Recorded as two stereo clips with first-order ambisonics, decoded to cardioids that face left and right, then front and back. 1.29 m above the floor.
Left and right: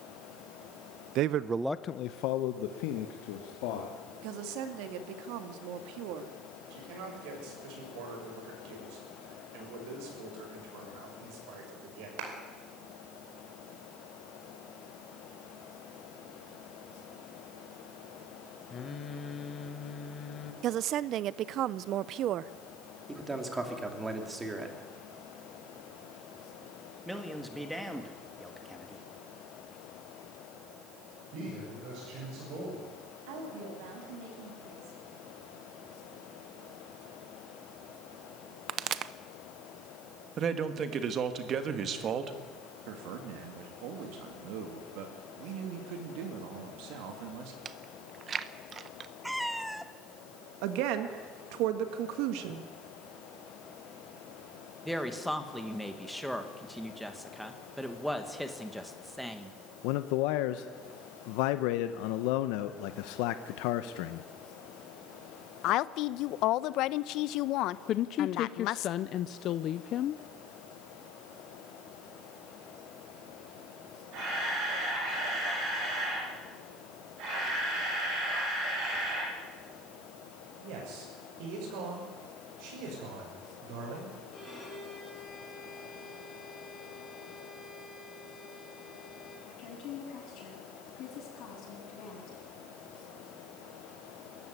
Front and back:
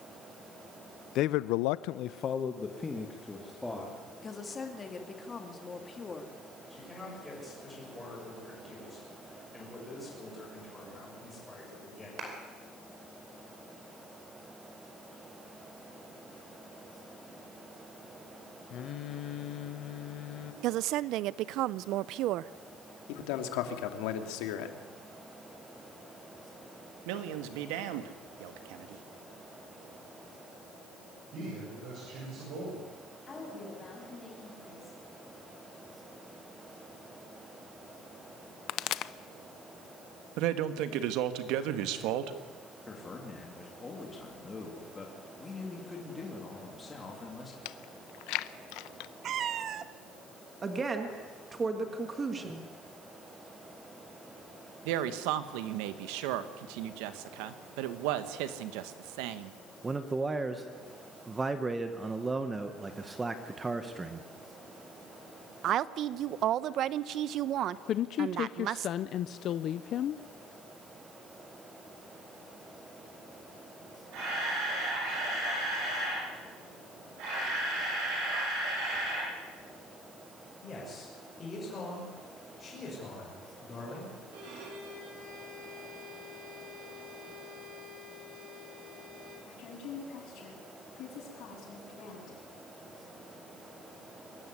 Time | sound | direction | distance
1.1 | a man speaking | 50° right | 0.8 m
4.2 | a woman speaking | 70° right | 2 m
6.7 | a man speaking | 80° right | 7.5 m
12.2 | a clap | 120° right | 5 m
18.7 | singing | 35° left | 1.3 m
20.6 | a woman speaking | 140° right | 0.5 m
23.1 | a man speaking | 10° right | 2.5 m
27.1 | a man speaking | straight behind | 1.8 m
31.3 | a man speaking | 140° right | 7.5 m
33.3 | a woman speaking | 75° right | 7.5 m
38.7 | a pop | 40° right | 0.6 m
40.4 | a man speaking | 150° right | 1.5 m
42.9 | a man speaking | 75° right | 3 m
47.6 | chewing | 25° right | 0.7 m
49.2 | a cat meowing | straight behind | 0.7 m
50.6 | a woman speaking | 105° right | 1.5 m
54.9 | a woman speaking | straight behind | 1.5 m
59.8 | a man speaking | 100° left | 0.9 m
65.6 | a woman speaking | 130° left | 0.7 m
67.9 | a woman speaking | 45° left | 0.5 m
74.1 | a camera shutter | 140° right | 9 m
80.6 | a man speaking | 70° right | 6.5 m
84.3 | a violin | 175° right | 9.5 m
89.5 | a woman speaking | 50° left | 7.5 m